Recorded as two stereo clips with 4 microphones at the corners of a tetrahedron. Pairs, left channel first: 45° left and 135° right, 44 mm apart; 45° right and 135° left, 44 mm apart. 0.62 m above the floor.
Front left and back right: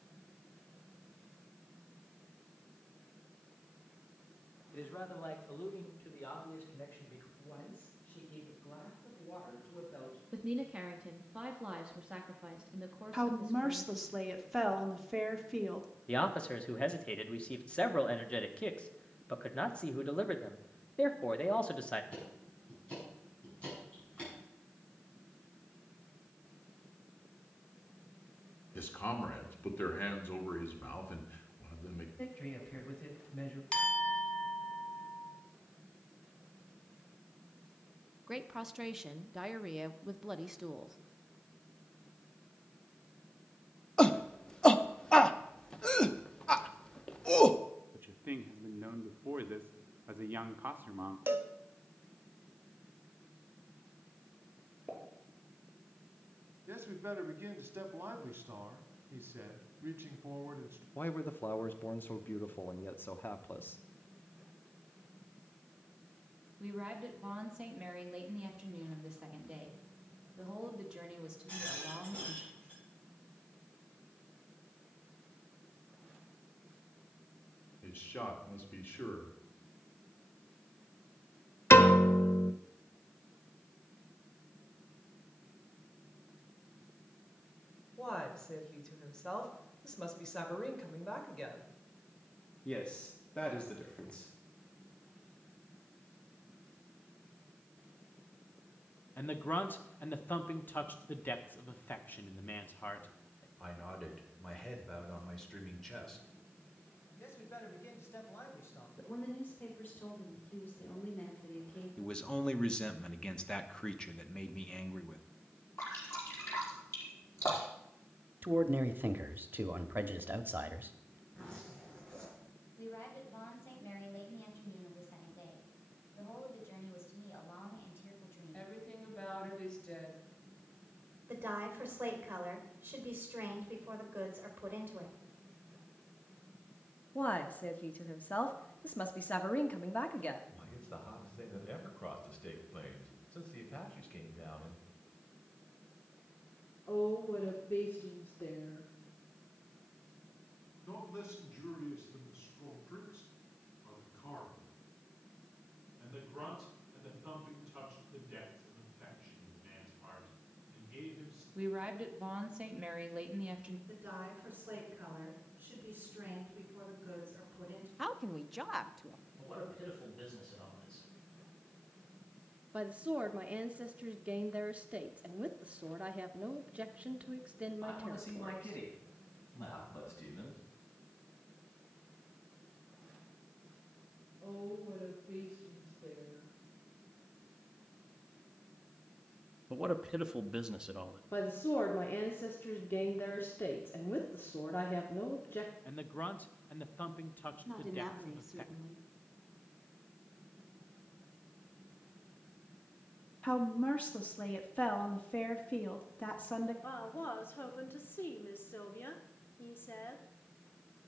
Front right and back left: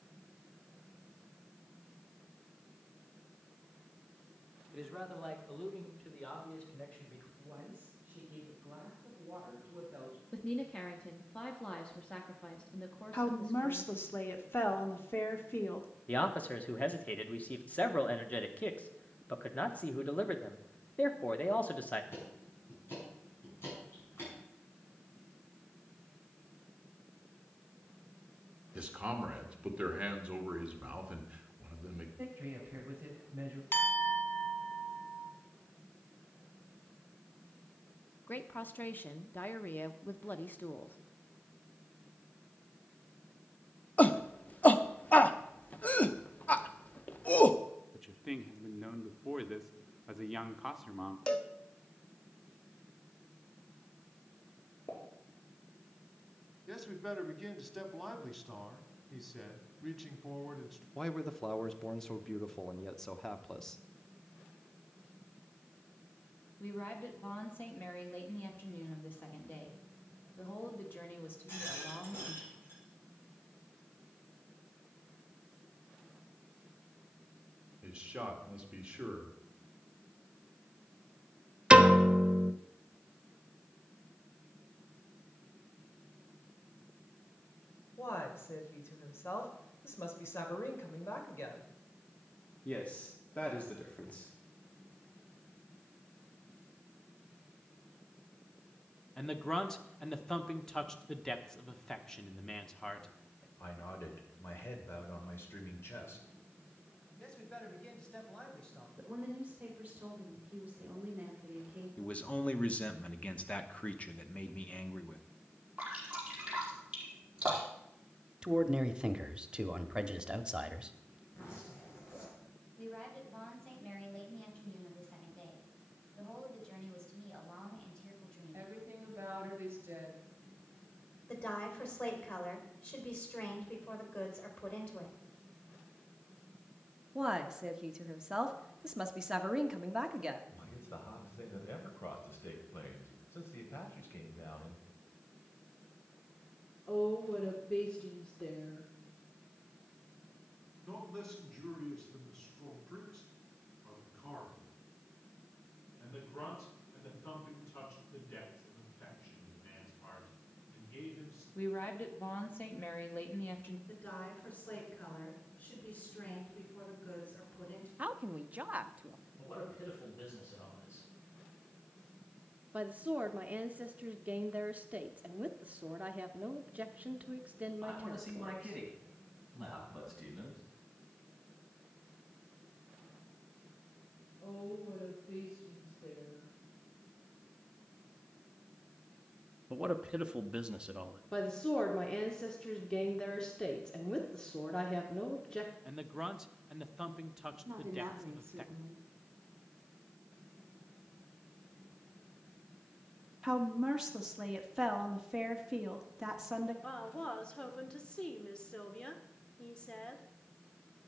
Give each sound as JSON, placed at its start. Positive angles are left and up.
{"t": 4.7, "sound": "a man speaking", "azimuth_deg": 45, "distance_m": 1.6}
{"t": 7.4, "sound": "a woman speaking", "azimuth_deg": 80, "distance_m": 3.5}
{"t": 10.3, "sound": "a woman speaking", "azimuth_deg": -85, "distance_m": 1.1}
{"t": 13.1, "sound": "a woman speaking", "azimuth_deg": -50, "distance_m": 1.3}
{"t": 16.1, "sound": "a man speaking", "azimuth_deg": -5, "distance_m": 1.1}
{"t": 22.1, "sound": "ticking", "azimuth_deg": -15, "distance_m": 6.5}
{"t": 28.8, "sound": "a man speaking", "azimuth_deg": 75, "distance_m": 1.7}
{"t": 32.2, "sound": "a man speaking", "azimuth_deg": 90, "distance_m": 3.5}
{"t": 33.7, "sound": "a clink", "azimuth_deg": -15, "distance_m": 1.3}
{"t": 38.3, "sound": "a woman speaking", "azimuth_deg": -55, "distance_m": 0.7}
{"t": 44.0, "sound": "a shout", "azimuth_deg": -15, "distance_m": 0.7}
{"t": 47.9, "sound": "a man speaking", "azimuth_deg": -145, "distance_m": 0.8}
{"t": 51.3, "sound": "a cowbell", "azimuth_deg": -110, "distance_m": 0.7}
{"t": 54.9, "sound": "a pop", "azimuth_deg": -55, "distance_m": 2.5}
{"t": 56.7, "sound": "a man speaking", "azimuth_deg": -135, "distance_m": 1.3}
{"t": 61.0, "sound": "a man speaking", "azimuth_deg": 30, "distance_m": 0.8}
{"t": 66.6, "sound": "a woman speaking", "azimuth_deg": -65, "distance_m": 1.7}
{"t": 71.5, "sound": "a rattle", "azimuth_deg": -15, "distance_m": 6.0}
{"t": 77.8, "sound": "a man speaking", "azimuth_deg": 70, "distance_m": 1.9}
{"t": 81.7, "sound": "a piano", "azimuth_deg": 65, "distance_m": 0.7}
{"t": 88.0, "sound": "a woman speaking", "azimuth_deg": -30, "distance_m": 2.0}
{"t": 92.7, "sound": "a man speaking", "azimuth_deg": -5, "distance_m": 1.4}
{"t": 99.2, "sound": "a man speaking", "azimuth_deg": 30, "distance_m": 1.0}
{"t": 103.6, "sound": "a man speaking", "azimuth_deg": -35, "distance_m": 2.5}
{"t": 107.2, "sound": "a man speaking", "azimuth_deg": 25, "distance_m": 3.0}
{"t": 109.0, "sound": "a woman speaking", "azimuth_deg": 80, "distance_m": 3.0}
{"t": 112.0, "sound": "a man speaking", "azimuth_deg": -10, "distance_m": 0.9}
{"t": 115.8, "sound": "dripping", "azimuth_deg": 65, "distance_m": 4.5}
{"t": 118.4, "sound": "a man speaking", "azimuth_deg": -165, "distance_m": 0.9}
{"t": 121.3, "sound": "a zipper", "azimuth_deg": -25, "distance_m": 5.5}
{"t": 122.8, "sound": "a woman speaking", "azimuth_deg": 25, "distance_m": 3.5}
{"t": 128.5, "sound": "a woman speaking", "azimuth_deg": 100, "distance_m": 2.5}
{"t": 131.3, "sound": "a woman speaking", "azimuth_deg": -90, "distance_m": 3.0}
{"t": 137.2, "sound": "a woman speaking", "azimuth_deg": 70, "distance_m": 1.1}
{"t": 140.5, "sound": "a man speaking", "azimuth_deg": -20, "distance_m": 2.5}
{"t": 146.9, "sound": "a woman speaking", "azimuth_deg": 20, "distance_m": 1.7}
{"t": 150.8, "sound": "a man speaking", "azimuth_deg": 35, "distance_m": 6.0}
{"t": 156.0, "sound": "a man speaking", "azimuth_deg": -55, "distance_m": 8.0}
{"t": 161.6, "sound": "a woman speaking", "azimuth_deg": -70, "distance_m": 1.4}
{"t": 163.9, "sound": "a woman speaking", "azimuth_deg": -95, "distance_m": 7.5}
{"t": 168.0, "sound": "a woman speaking", "azimuth_deg": 135, "distance_m": 0.6}
{"t": 169.4, "sound": "a man speaking", "azimuth_deg": -30, "distance_m": 6.0}
{"t": 172.7, "sound": "a woman speaking", "azimuth_deg": 175, "distance_m": 0.7}
{"t": 177.8, "sound": "a man speaking", "azimuth_deg": 45, "distance_m": 4.5}
{"t": 184.4, "sound": "a woman speaking", "azimuth_deg": -60, "distance_m": 3.5}
{"t": 189.7, "sound": "a man speaking", "azimuth_deg": 165, "distance_m": 0.6}
{"t": 191.3, "sound": "a woman speaking", "azimuth_deg": 25, "distance_m": 1.3}
{"t": 195.8, "sound": "a man speaking", "azimuth_deg": 60, "distance_m": 0.7}
{"t": 197.7, "sound": "a woman speaking", "azimuth_deg": 135, "distance_m": 1.3}
{"t": 203.4, "sound": "a woman speaking", "azimuth_deg": 65, "distance_m": 1.4}
{"t": 206.8, "sound": "a woman speaking", "azimuth_deg": 20, "distance_m": 1.4}